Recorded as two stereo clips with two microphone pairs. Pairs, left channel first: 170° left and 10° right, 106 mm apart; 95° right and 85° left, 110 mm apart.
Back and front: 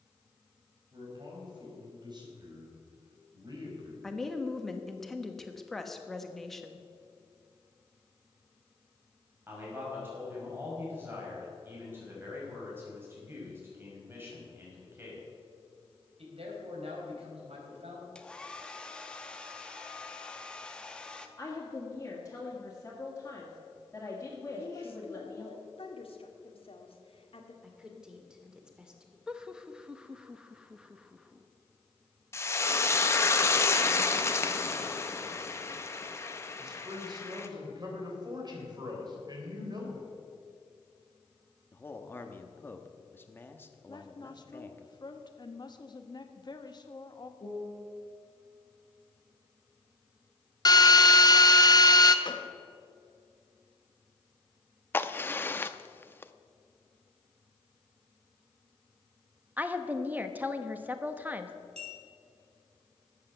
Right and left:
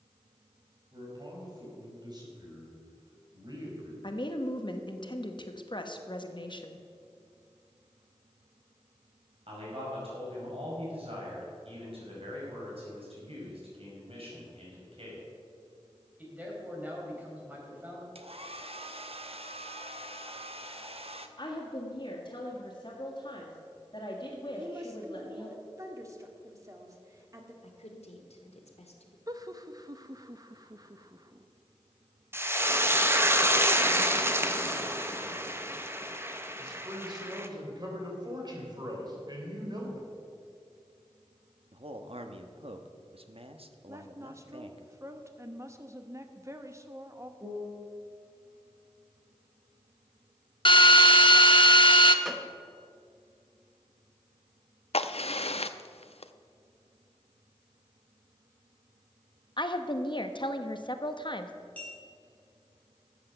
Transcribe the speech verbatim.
where a lot of footwork disappeared, reappeared. I made a movement intended to express resignation. Ali Baba told him all he desired, even to the very words he was to use to gain admission into the cave. It therefore now becomes my profound. I have been here telling her several times that I did wish she would let me out. Thunderstruck themselves at the. I could deemed that it's best to be. The spring snows uncovered a fortune for us, and you know it. The whole army of Pope was massed along left the left nostril, bank. Throat, and muscles of neck very sore. All. I have been near telling her several times.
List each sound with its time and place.
0.9 s a man speaking: 35° left, 4.5 m
4.0 s a woman speaking: 105° right, 1.1 m
9.5 s a man speaking: 60° left, 5 m
16.2 s a man speaking: 10° left, 3.5 m
18.1 s a hair dryer: 90° left, 0.8 m
21.4 s a woman speaking: 130° right, 1.8 m
24.5 s a woman speaking: 145° left, 1.7 m
27.6 s a woman speaking: 95° right, 2.0 m
29.3 s laughter: 65° left, 0.8 m
32.3 s frying: 135° left, 0.8 m
36.6 s a man speaking: 35° left, 3 m
41.7 s a man speaking: 105° left, 1.0 m
43.9 s a woman speaking: 140° left, 1.0 m
47.4 s a piano: 145° left, 4.5 m
50.6 s a drill: 140° right, 0.7 m
52.2 s a gunshot: 175° left, 1.0 m
54.9 s a crack: 120° right, 0.5 m
59.6 s a woman speaking: 80° right, 0.8 m
61.8 s a clink: 20° right, 4 m